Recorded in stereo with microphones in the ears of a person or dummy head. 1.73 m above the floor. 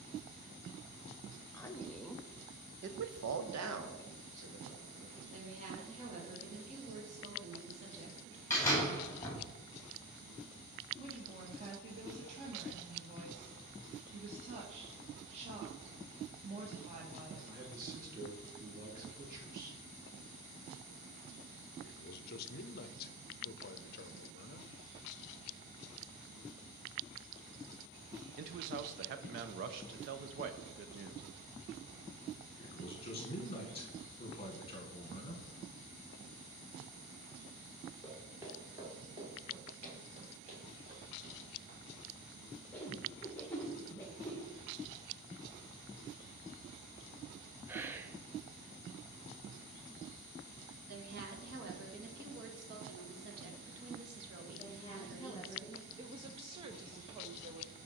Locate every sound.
1.5 s a man speaking: 20° left (ahead or behind), 1.2 m; by 5.2 s 65° right (ahead or behind), 2.5 m
5.3 s a woman speaking: 40° right (ahead or behind), 1.8 m
8.5 s a door slam: 15° left (ahead or behind), 3 m
11.0 s a woman speaking: 35° right (ahead or behind), 1.8 m
17.5 s a man speaking: 45° right (ahead or behind), 3.5 m
21.8 s a man speaking: 50° left (ahead or behind), 0.6 m
28.4 s a man speaking: 50° right (ahead or behind), 0.8 m
32.6 s a man speaking: 35° left (ahead or behind), 1.9 m
38.0 s footsteps: 10° right (ahead or behind), 1.9 m; by 41.8 s 45° right (ahead or behind), 4 m
42.7 s a whoosh: 10° left (ahead or behind), 1.9 m
47.7 s whispering: 10° right (ahead or behind), 0.9 m
50.9 s a woman speaking: 55° right (ahead or behind), 2 m
54.6 s a woman speaking: 30° left (ahead or behind), 2.5 m
56.0 s a woman speaking: 20° right (ahead or behind), 0.7 m